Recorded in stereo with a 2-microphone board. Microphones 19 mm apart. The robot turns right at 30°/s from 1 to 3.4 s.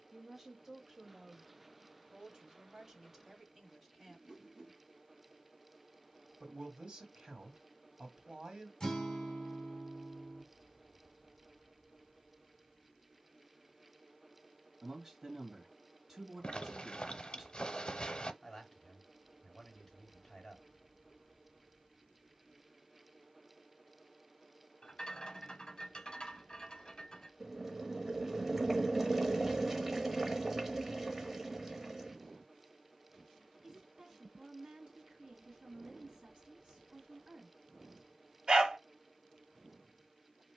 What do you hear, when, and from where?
0.1 s a woman speaking: 10° right (ahead or behind), 1.1 m; by 1.5 s 15° right (ahead or behind), 1.1 m
2.1 s a woman speaking: 60° right, 1.4 m; by 4.3 s 20° right, 1.4 m
4.1 s a whoosh: 25° right (ahead or behind), 1.7 m
6.4 s a man speaking: 50° right (ahead or behind), 1.5 m
8.8 s a guitar: 25° left (ahead or behind), 3 m
14.8 s a man speaking: 15° right (ahead or behind), 1.9 m
16.4 s a zipper: 55° left (ahead or behind), 0.6 m
18.4 s a man speaking: 15° left (ahead or behind), 2.0 m
24.8 s a rattle: 40° left (ahead or behind), 0.9 m
27.4 s boiling: 15° right (ahead or behind), 0.9 m
33.6 s a woman speaking: 60° right (ahead or behind), 2.0 m
38.5 s a dog barking: 60° right (ahead or behind), 1.9 m